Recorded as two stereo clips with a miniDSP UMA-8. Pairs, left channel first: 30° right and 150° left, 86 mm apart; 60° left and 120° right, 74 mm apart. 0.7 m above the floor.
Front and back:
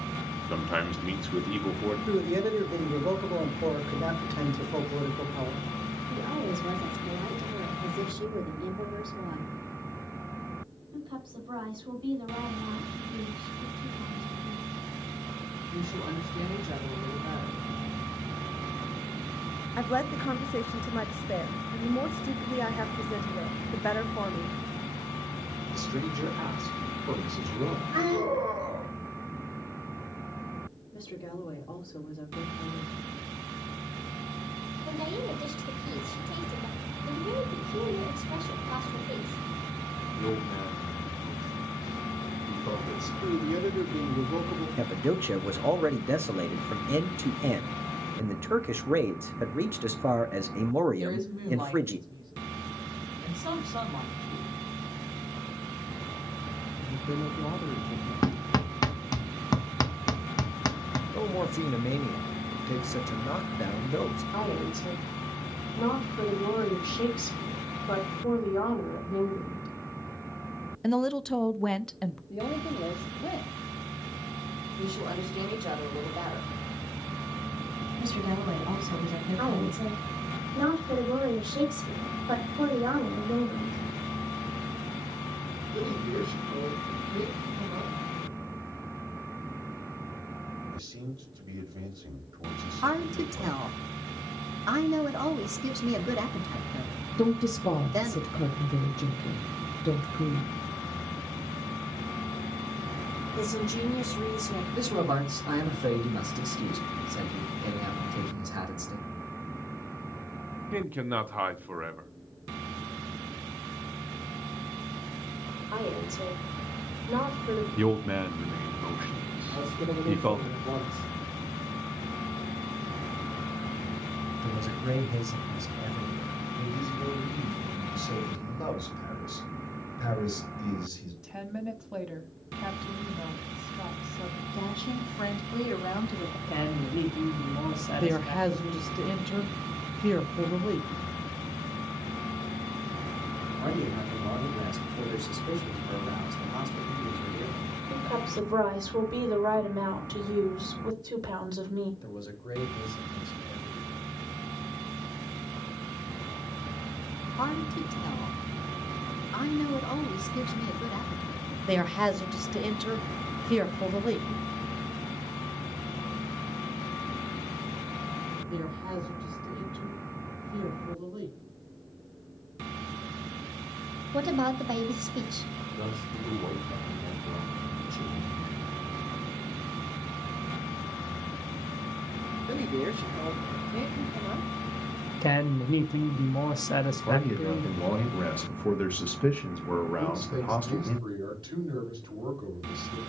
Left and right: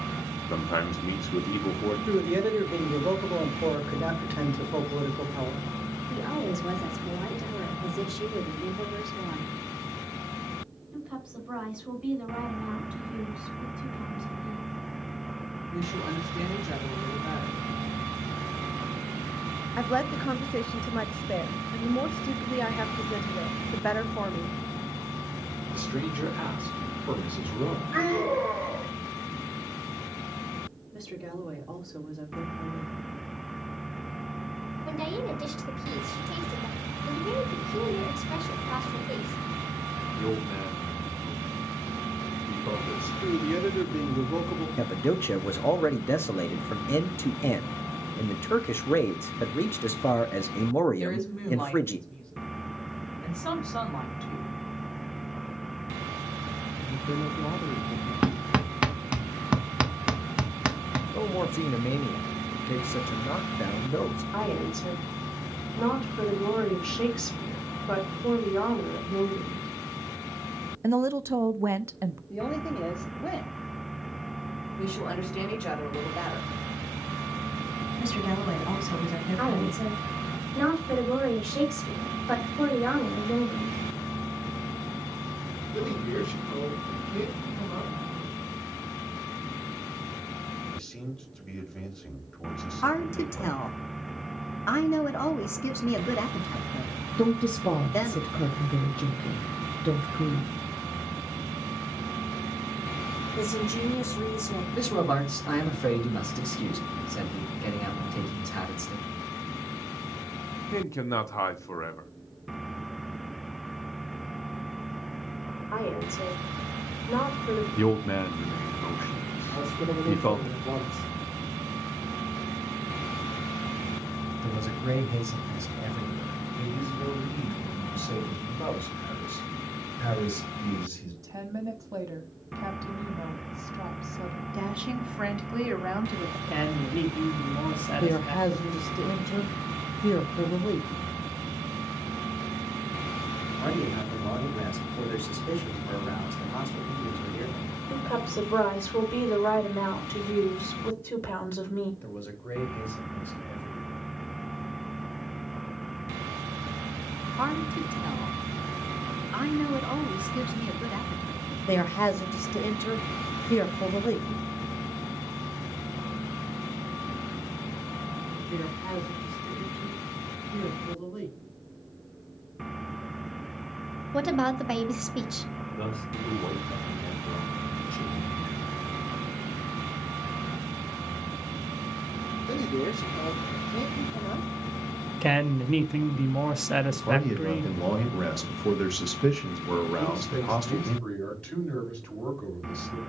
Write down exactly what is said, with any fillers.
sometimes meets with evil fortune. The editor being revocable and poor could not pretend to full political power. He always was as polite to her as if she were the emperor's wife. Two cups of rice will be the right amount to use for two times a week. You should understand each other a little better. I've led the conversation to my despair, and the more stupidly I have presented it, the better for me. The stranger asked for Missus Rowe. Mister Galloway also was of good family. When Diana dished the peas, she tasted them, and a very peculiar expression crossed her face. The old man had emotions. He felt that through the editor being revocable. Cappadocia was already desolated from end to end, and the Turkish raids had reached as far as Amorium in Phrygia. And some sunlight, too. You have been a daughter to him. No Morphina maniac would take such a knockdown dose. I answered, not for the glory of Shakespeare, but for the honor of England. And the little toad went and... The only thing is, when? We shall understand each other a little better. Mister Galloway also was of good family. I answered, not for the glory of Shakespeare, but for the honor of England. Billy, dear, she called, can't you come out? I seemed to be advancing towards a... Hard to tell. I know it always gives me a good appetite, though. Don't despond, then... said Carton very gently. Don't grieve. His ingenious reasoning... Miss Robarts, I am afraid you must excuse me, said he, getting up and taking his hat and stick. Ken cannot hide forever. I answered, not for the... The old man remained motionless. Ask him a little he felt it at once. There was a grey hazel mist everywhere. There is no need for him to say that he loves Paris. Paris is his... Ten minutes later, Captain Nemo stopped suddenly. Dashing frantically around to the... Can anything be more satisfactory? They are hazardous to enter, fearful to leave. The party had not been long in rest before their suspicions were aroused that hostile Indians were near them. Two cups of rice will be the right amount to use with two pounds of meat. There was a grey hazel mist everywhere. Hard to tell. I know it always gives me a good appetite, though. They are hazardous to enter, fearful to leave. They are hazardous to enter, fearful to leave. What about the baby's speech? Just little white fluffy red drops of the changed hair. Billy, dear, she called, can't you come out? Can anything be more satisfactory? The party had not been long at rest before their suspicions were aroused that hostile Indians are too nervous to work over this slip.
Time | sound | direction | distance
0.5 | a man speaking | 75° left | 0.9 m
2.1 | a man speaking | 175° right | 1.6 m
6.1 | a woman speaking | 150° left | 2 m
10.9 | a woman speaking | 160° left | 3.5 m
15.7 | a woman speaking | 150° left | 2.5 m
19.8 | a woman speaking | straight ahead | 0.6 m
25.7 | a man speaking | 175° left | 1.8 m
27.9 | a scream | 130° left | 5 m
30.9 | a woman speaking | 40° right | 1.8 m
34.9 | a woman speaking | 155° left | 2.5 m
40.2 | a man speaking | 60° right | 2.5 m
43.2 | a man speaking | 160° left | 1.5 m
44.8 | a man speaking | 100° left | 0.7 m
51.0 | a woman speaking | 135° left | 2.5 m
56.8 | a woman speaking | 15° left | 1.0 m
58.2 | hammering | 50° right | 0.9 m
61.1 | a man speaking | 15° left | 0.6 m
64.3 | a woman speaking | 20° right | 2.5 m
70.8 | a woman speaking | 110° right | 0.5 m
72.3 | a woman speaking | 15° right | 0.9 m
74.8 | a woman speaking | 130° left | 3 m
78.0 | a woman speaking | 165° left | 3 m
79.4 | a woman speaking | 145° left | 3.5 m
85.7 | a man speaking | 160° left | 3.5 m
90.7 | a man speaking | 140° left | 3 m
92.8 | a woman speaking | 110° left | 1.2 m
97.2 | a woman speaking | 5° right | 0.8 m
103.4 | a woman speaking | 15° left | 1.6 m
104.7 | a man speaking | 135° left | 2.5 m
110.7 | a man speaking | 90° left | 0.8 m
115.7 | a woman speaking | 115° left | 2 m
117.8 | a man speaking | 90° left | 0.5 m
119.5 | a man speaking | 155° left | 2.5 m
124.4 | a man speaking | 165° right | 1.5 m
126.6 | a man speaking | straight ahead | 2.5 m
131.2 | a woman speaking | 130° right | 1.4 m
134.5 | a woman speaking | 45° right | 1.4 m
136.5 | a woman speaking | straight ahead | 1.9 m
138.0 | a man speaking | 55° left | 0.6 m
143.4 | a man speaking | 125° left | 3.5 m
147.9 | a woman speaking | 120° left | 2.5 m
152.0 | a man speaking | 5° right | 2.5 m
157.4 | a woman speaking | 55° right | 1.2 m
161.7 | a man speaking | 70° left | 0.7 m
168.5 | a man speaking | 140° left | 5 m
174.1 | a woman speaking | 155° left | 0.8 m
175.8 | a man speaking | 130° left | 2.5 m
182.5 | a man speaking | 85° left | 1.3 m
185.2 | a woman speaking | 35° right | 0.6 m
186.9 | a man speaking | 35° right | 1.0 m
190.0 | a man speaking | 135° left | 4.5 m